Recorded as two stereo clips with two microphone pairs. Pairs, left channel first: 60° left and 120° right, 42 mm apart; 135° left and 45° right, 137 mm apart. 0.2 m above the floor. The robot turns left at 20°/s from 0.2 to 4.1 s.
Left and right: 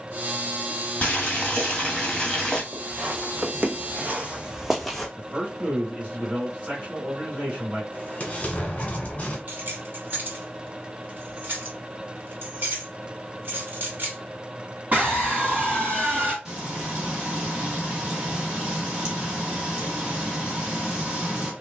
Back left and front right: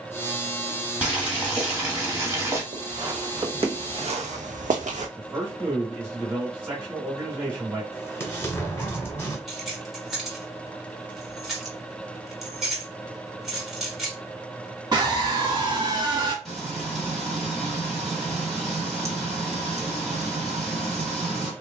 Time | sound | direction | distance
1.0 | boiling | 35° left | 1.6 m
2.7 | footsteps | 85° right | 1.3 m
5.2 | a man speaking | 100° right | 2.0 m
7.9 | an explosion | 80° left | 1.2 m
9.5 | keys jangling | 130° right | 1.3 m
14.9 | a scream | 90° right | 1.8 m
16.4 | frying | 140° right | 1.4 m